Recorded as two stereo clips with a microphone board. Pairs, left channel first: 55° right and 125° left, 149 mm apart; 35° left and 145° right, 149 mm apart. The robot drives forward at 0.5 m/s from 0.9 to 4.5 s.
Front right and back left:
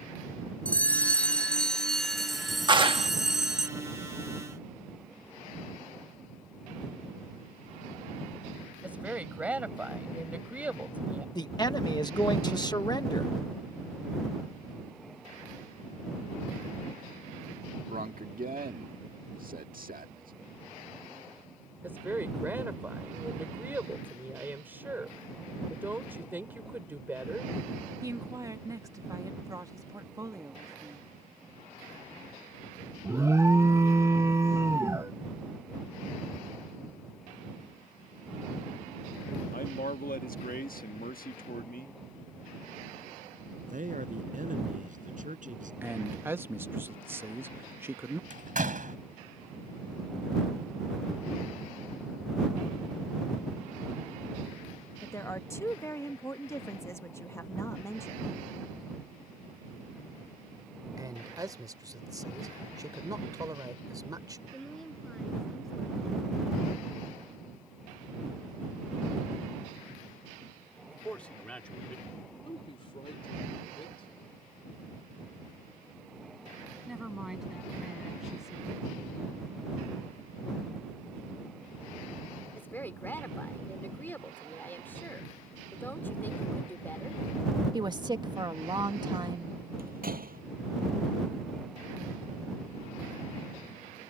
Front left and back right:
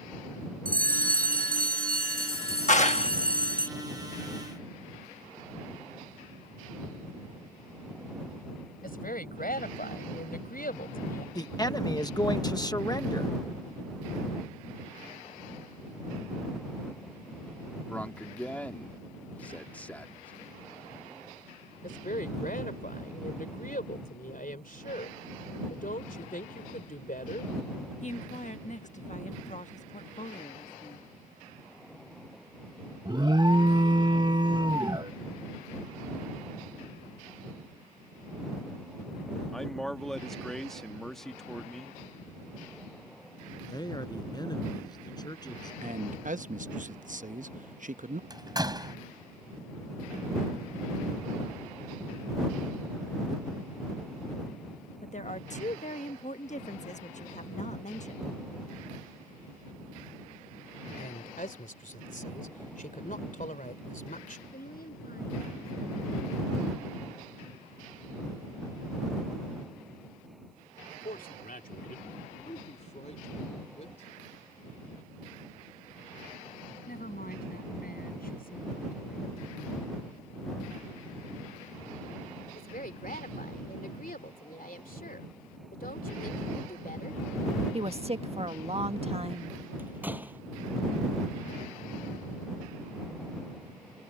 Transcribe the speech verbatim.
It's very gratifying and agreeable to me. The enemy is going to surrender. Drunk again, said Savage. It's very gratifying and agreeable to me, I am sure. But don't you think you could do better? He inquired next if I had brought his portfolio with me. I marvel at his grace and mercy toward me. They are the enemies to churches. And as Mistress says, she couldn't. There are two very important differences which you have not mentioned. And as Mistress says, she could not tolerate as much. Of course, he graduated. Don't be frightened of it. Never mind, she said. It's very gratifying and agreeable to me, I am sure. But don't you think you could do better? He was sick for a long time.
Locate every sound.
0.7 s a bell: 135° right; by 3.7 s 150° right
2.7 s a clap: 65° left; by 3.1 s 80° left
8.8 s a woman speaking: 45° left
11.3 s a man speaking: 10° right
17.9 s a man speaking: 115° left
21.8 s a woman speaking: 50° left
28.0 s a woman speaking: 60° left
33.0 s an alarm: straight behind
39.5 s a man speaking: 55° right
43.7 s a man speaking: 95° left
45.8 s a man speaking: 160° right
48.3 s a door slam: 150° left
55.0 s a woman speaking: 15° left
61.0 s a man speaking: 60° left
64.5 s a woman speaking: 30° left
70.9 s a man speaking: 25° left
72.4 s a woman speaking: 5° right
76.9 s a woman speaking: 40° left
82.5 s a woman speaking: 20° left
87.7 s a woman speaking: straight behind
89.8 s a door slam: 135° left